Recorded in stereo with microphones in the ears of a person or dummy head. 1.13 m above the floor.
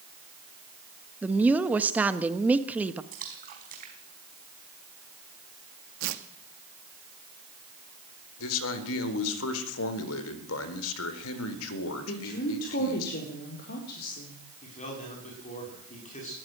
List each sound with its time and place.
1.2 s a woman speaking: 5° right (ahead or behind), 1.4 m
3.1 s a splash: 50° right (ahead or behind), 4 m
6.0 s tearing paper: 70° right (ahead or behind), 1.7 m
8.4 s a man speaking: 80° left, 3.5 m
12.1 s a woman speaking: 60° left (ahead or behind), 4 m
14.6 s a man speaking: 35° left (ahead or behind), 8.5 m